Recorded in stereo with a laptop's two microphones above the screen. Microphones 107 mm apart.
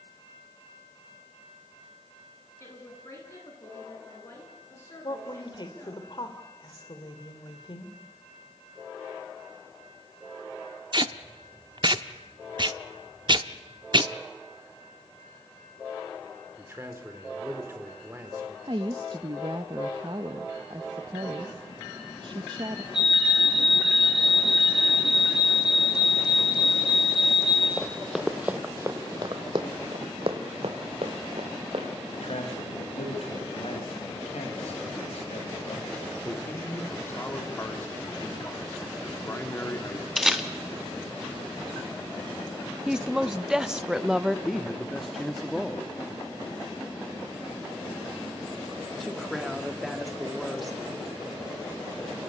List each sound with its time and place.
2.6 s a woman speaking: 25° left (ahead or behind), 8.5 m
5.0 s a woman speaking: 45° left (ahead or behind), 3.5 m
10.9 s tape being pulled: 45° right (ahead or behind), 0.6 m
16.6 s a man speaking: 25° right (ahead or behind), 3.5 m
18.7 s a woman speaking: 50° right (ahead or behind), 0.6 m
22.9 s a fire alarm: 50° left (ahead or behind), 5.5 m
27.8 s running footsteps: 10° left (ahead or behind), 1.3 m; by 31.9 s 70° right (ahead or behind), 3 m
32.1 s a man speaking: 85° left, 4.5 m
36.2 s a man speaking: 25° left (ahead or behind), 2.5 m
40.2 s a camera shutter: 5° right (ahead or behind), 1.6 m
42.9 s a woman speaking: 5° right (ahead or behind), 0.6 m
44.5 s a man speaking: centre (ahead or behind), 1.5 m
49.0 s a woman speaking: centre (ahead or behind), 2.5 m